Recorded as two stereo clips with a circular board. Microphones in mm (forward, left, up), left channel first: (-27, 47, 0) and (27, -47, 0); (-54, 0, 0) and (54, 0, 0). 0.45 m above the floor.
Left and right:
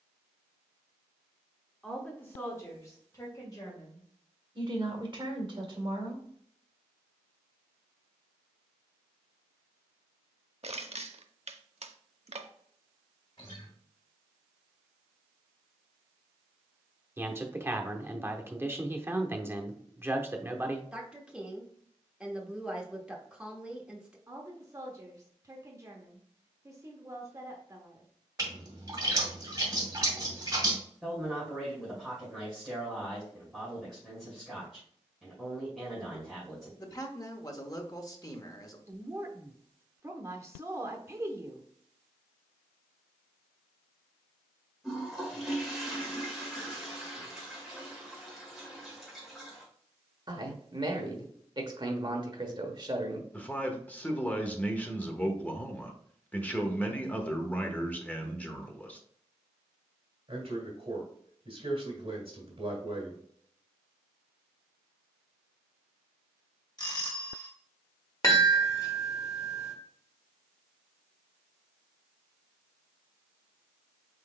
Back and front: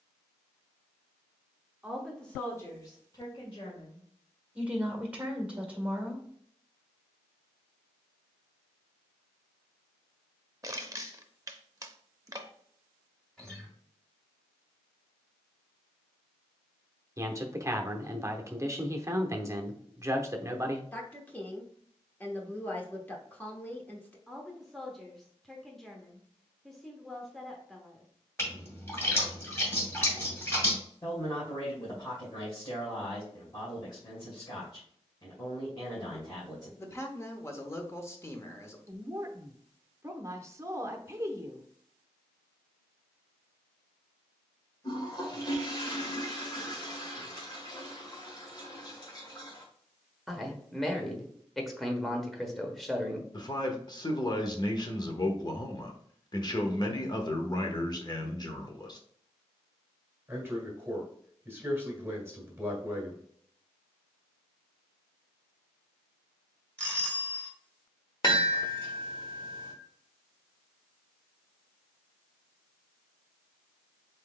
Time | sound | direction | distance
1.8 | a woman speaking | 60° left | 1.3 m
4.5 | a woman speaking | 70° right | 1.7 m
10.6 | crushing | 55° right | 0.6 m
13.4 | a guitar | 95° left | 1.5 m
17.2 | a man speaking | 15° right | 0.7 m
20.9 | a woman speaking | 130° right | 1.1 m
24.3 | a woman speaking | 95° right | 1.0 m
28.4 | a splash | 115° right | 2 m
31.0 | a man speaking | 150° right | 2.5 m
36.8 | a man speaking | 135° left | 0.9 m
38.9 | a woman speaking | 25° right | 0.8 m
44.8 | a toilet flushing | 150° right | 1.7 m
50.3 | a man speaking | 90° right | 1.1 m
53.3 | a man speaking | 175° right | 0.9 m
60.3 | a man speaking | 65° right | 1.9 m
66.8 | a doorbell | 105° left | 1.4 m
68.2 | a chime | 155° left | 1.2 m